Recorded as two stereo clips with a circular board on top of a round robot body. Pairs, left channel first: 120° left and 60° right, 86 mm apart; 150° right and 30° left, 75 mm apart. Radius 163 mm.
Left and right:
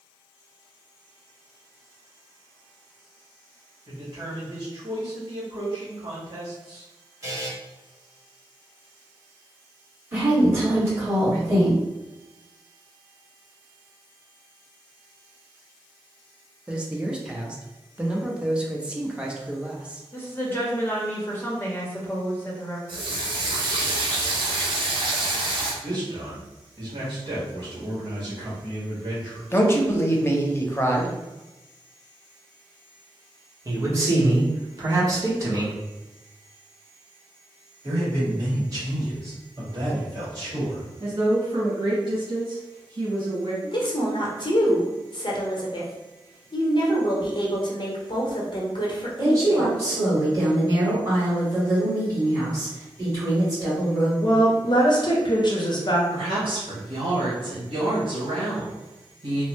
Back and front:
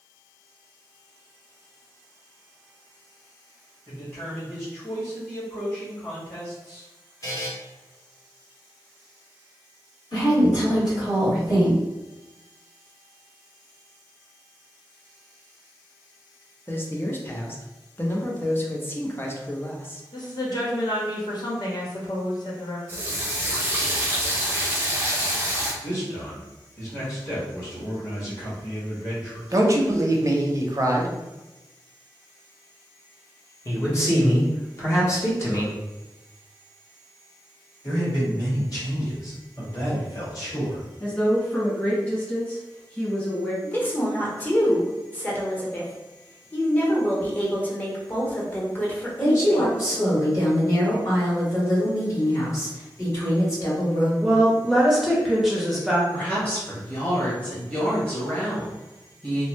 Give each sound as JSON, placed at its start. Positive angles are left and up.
{"t": 3.9, "sound": "a man speaking", "azimuth_deg": -95, "distance_m": 1.6}
{"t": 7.2, "sound": "a buzzer", "azimuth_deg": -110, "distance_m": 1.5}
{"t": 10.1, "sound": "a woman speaking", "azimuth_deg": -120, "distance_m": 1.9}
{"t": 16.7, "sound": "a man speaking", "azimuth_deg": -130, "distance_m": 0.8}
{"t": 20.1, "sound": "a woman speaking", "azimuth_deg": -175, "distance_m": 0.9}
{"t": 22.9, "sound": "a running tap", "azimuth_deg": -30, "distance_m": 0.6}
{"t": 25.8, "sound": "a man speaking", "azimuth_deg": -100, "distance_m": 1.5}
{"t": 29.5, "sound": "a man speaking", "azimuth_deg": 65, "distance_m": 0.7}
{"t": 33.6, "sound": "a man speaking", "azimuth_deg": -105, "distance_m": 1.2}
{"t": 37.8, "sound": "a man speaking", "azimuth_deg": -110, "distance_m": 1.9}
{"t": 41.0, "sound": "a woman speaking", "azimuth_deg": -75, "distance_m": 1.5}
{"t": 43.6, "sound": "a woman speaking", "azimuth_deg": 145, "distance_m": 0.9}
{"t": 49.2, "sound": "a woman speaking", "azimuth_deg": -105, "distance_m": 1.9}
{"t": 54.2, "sound": "a woman speaking", "azimuth_deg": 120, "distance_m": 0.8}
{"t": 56.1, "sound": "a woman speaking", "azimuth_deg": -75, "distance_m": 1.1}